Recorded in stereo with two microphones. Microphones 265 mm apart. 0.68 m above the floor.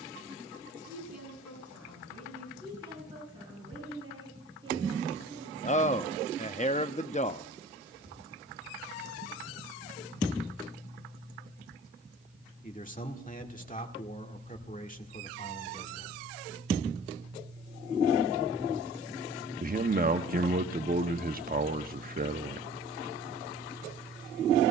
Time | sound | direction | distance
0.9 | a woman speaking | 80° right | 5 m
2.6 | a woman speaking | 20° right (ahead or behind) | 8 m
5.6 | a man speaking | 25° left (ahead or behind) | 0.5 m
12.6 | a man speaking | 30° left (ahead or behind) | 1.7 m
19.6 | a man speaking | 35° right (ahead or behind) | 0.9 m